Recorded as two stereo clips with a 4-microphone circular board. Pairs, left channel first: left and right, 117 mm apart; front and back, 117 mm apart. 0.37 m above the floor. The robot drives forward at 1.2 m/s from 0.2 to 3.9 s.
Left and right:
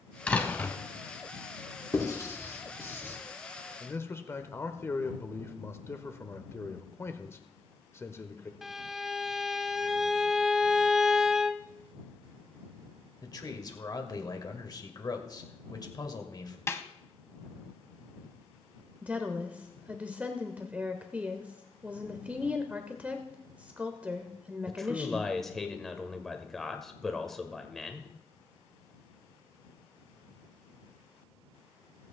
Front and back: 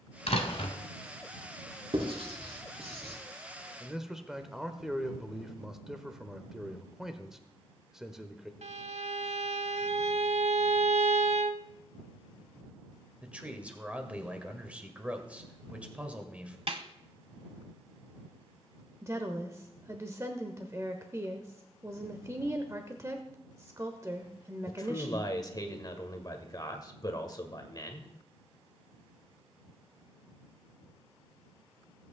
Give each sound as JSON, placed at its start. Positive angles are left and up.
{"t": 0.3, "sound": "a door slam", "azimuth_deg": 15, "distance_m": 1.5}
{"t": 1.9, "sound": "writing", "azimuth_deg": 150, "distance_m": 3.5}
{"t": 3.8, "sound": "a man speaking", "azimuth_deg": 85, "distance_m": 1.1}
{"t": 8.6, "sound": "a violin", "azimuth_deg": -175, "distance_m": 0.6}
{"t": 13.2, "sound": "a man speaking", "azimuth_deg": 110, "distance_m": 1.7}
{"t": 16.7, "sound": "a snare drum", "azimuth_deg": 155, "distance_m": 1.0}
{"t": 19.0, "sound": "a woman speaking", "azimuth_deg": -155, "distance_m": 1.0}
{"t": 24.7, "sound": "a man speaking", "azimuth_deg": 5, "distance_m": 1.5}